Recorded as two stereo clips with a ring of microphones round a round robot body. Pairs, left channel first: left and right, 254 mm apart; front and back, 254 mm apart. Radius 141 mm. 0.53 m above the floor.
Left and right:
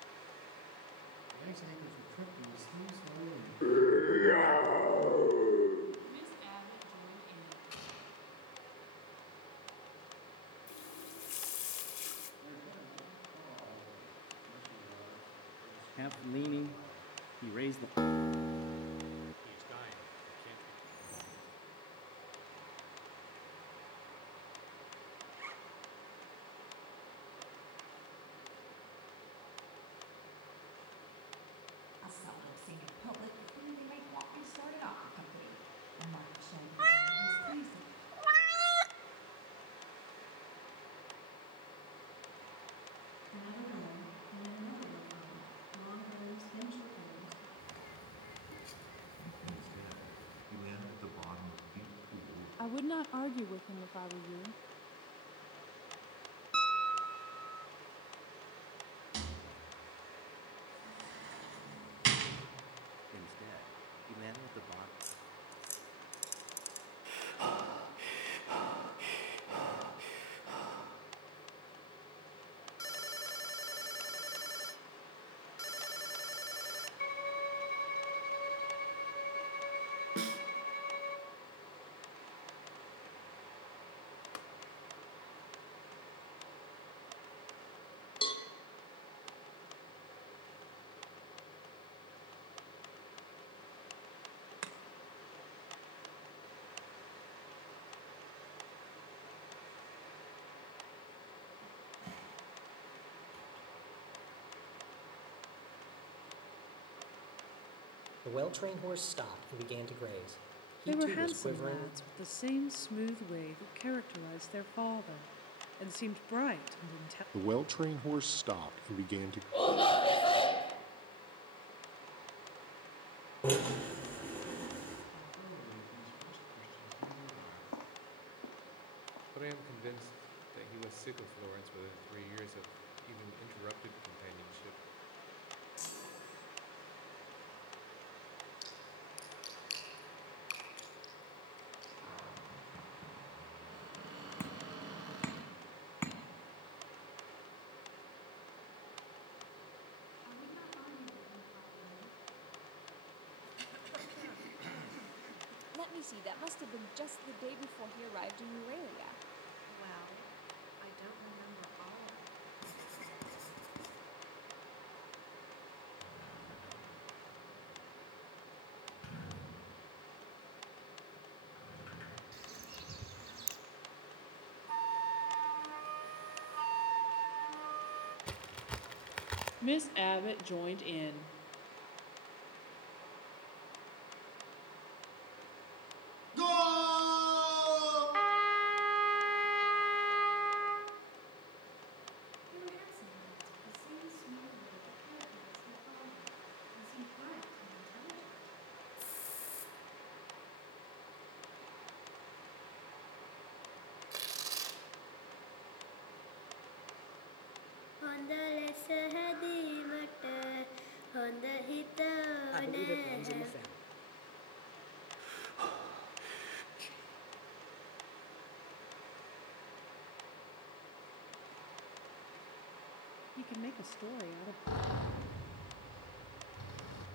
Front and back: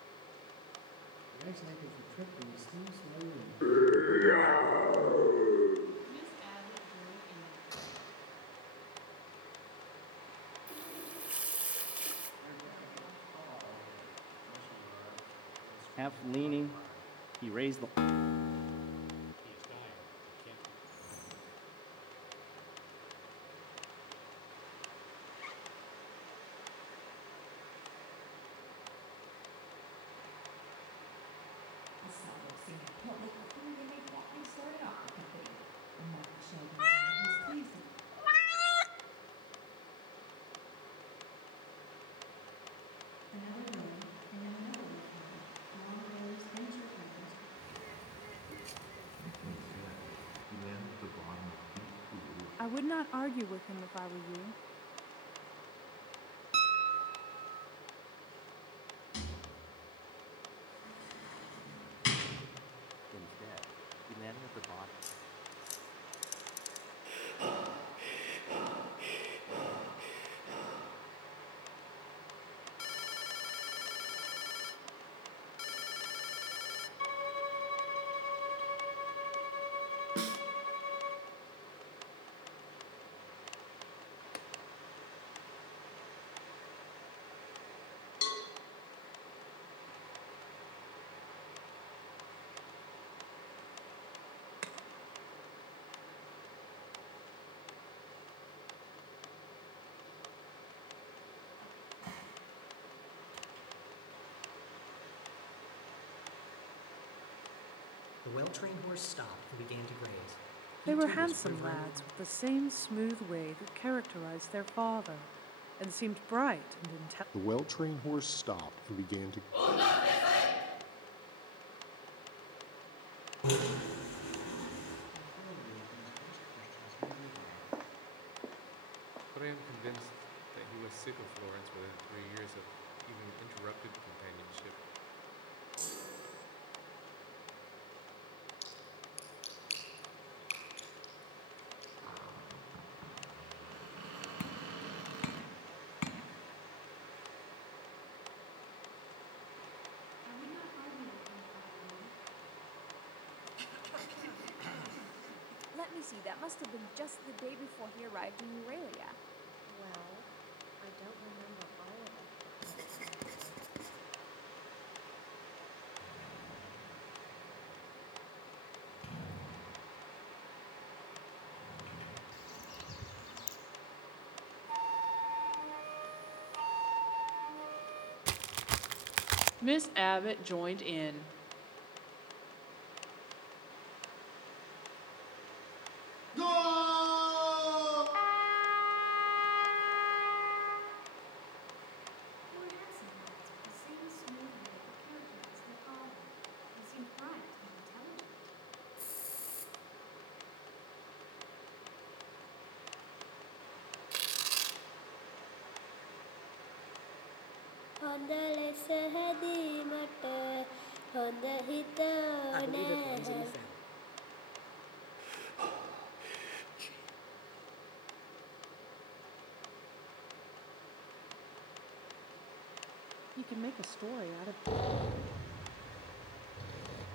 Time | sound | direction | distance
1.3 | a man speaking | 115° right | 9 m
3.6 | a scream | 40° left | 2.5 m
6.1 | a woman speaking | 90° right | 6.5 m
7.7 | an explosion | 75° left | 3 m
10.7 | a running tap | 95° left | 1.6 m
12.4 | a man speaking | 165° right | 7.5 m
16.0 | a man speaking | 95° left | 1.0 m
18.0 | a guitar | 15° left | 0.6 m
19.4 | a man speaking | 60° right | 2 m
20.8 | a whoosh | 15° left | 9 m
25.3 | a zipper | 10° right | 1.9 m
32.0 | a woman speaking | 115° right | 3.5 m
36.8 | a cat meowing | 15° right | 0.6 m
43.3 | a woman speaking | 55° left | 6 m
47.6 | a bird | 120° left | 1.9 m
49.4 | a man speaking | 95° right | 6.5 m
52.6 | a woman speaking | 65° left | 0.6 m
56.5 | a piano | 170° left | 0.8 m
59.1 | a rattle | 50° right | 3 m
63.1 | a man speaking | 80° right | 1.5 m
65.0 | tapping | 10° left | 2.5 m
67.0 | breathing | 115° right | 4 m
72.8 | a ringtone | 10° left | 1.4 m
77.0 | a violin | 35° left | 4 m
80.2 | a snare drum | 135° right | 2 m
84.3 | tapping | 55° left | 1.1 m
88.2 | a cowbell | 20° left | 3.5 m
94.6 | chopping | 130° right | 2.5 m
101.6 | a cupboard door | 160° right | 2.5 m
108.2 | a man speaking | 25° right | 2.5 m
110.9 | a woman speaking | 105° left | 0.7 m
117.3 | a man speaking | 50° right | 0.7 m
119.5 | a shout | 20° left | 2 m
123.4 | a drill | 5° left | 7.5 m
125.1 | a man speaking | 50° left | 5.5 m
127.0 | footsteps | 100° left | 1.2 m
129.3 | a man speaking | 140° right | 1.7 m
135.8 | a chime | 110° left | 4.5 m
138.6 | a splash | 65° left | 6 m
142.0 | a cupboard door | 170° right | 6.5 m
144.4 | hammering | 10° left | 3 m
150.2 | a woman speaking | 110° left | 6 m
153.4 | throat clearing | 145° right | 1.8 m
155.7 | a woman speaking | 115° right | 1.2 m
159.7 | a woman speaking | 105° right | 2.5 m
162.6 | writing | 125° left | 3.5 m
166.0 | a sliding door | 65° left | 3 m
172.3 | a bird | 40° right | 2 m
174.7 | a flute | 115° right | 1.5 m
178.3 | a crack | 175° left | 0.5 m
179.6 | a woman speaking | 85° left | 1.2 m
186.3 | a shout | 90° right | 7.5 m
188.1 | a trumpet | straight ahead | 4 m
192.5 | a woman speaking | 150° right | 6.5 m
199.0 | a hiss | 55° left | 3.5 m
204.1 | tearing paper | 165° right | 2 m
208.0 | singing | 65° left | 1.7 m
212.5 | a man speaking | 45° left | 1.4 m
215.2 | breathing | 125° right | 1.2 m
216.8 | whispering | 45° left | 0.9 m
223.4 | a woman speaking | 120° left | 0.9 m
224.7 | a sliding door | 70° left | 3.5 m